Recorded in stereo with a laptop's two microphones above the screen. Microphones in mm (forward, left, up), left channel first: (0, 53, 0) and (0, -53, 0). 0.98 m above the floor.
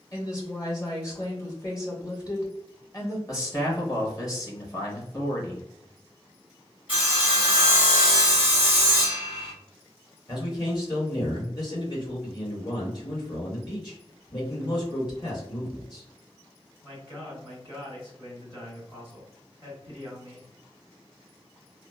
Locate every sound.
0.1 s a woman speaking: 35° left (ahead or behind), 1.4 m
3.3 s a man speaking: 30° left (ahead or behind), 1.3 m
6.9 s sawing: 50° left (ahead or behind), 1.6 m
10.3 s a man speaking: 40° left (ahead or behind), 1.7 m
16.8 s a man speaking: 35° left (ahead or behind), 1.4 m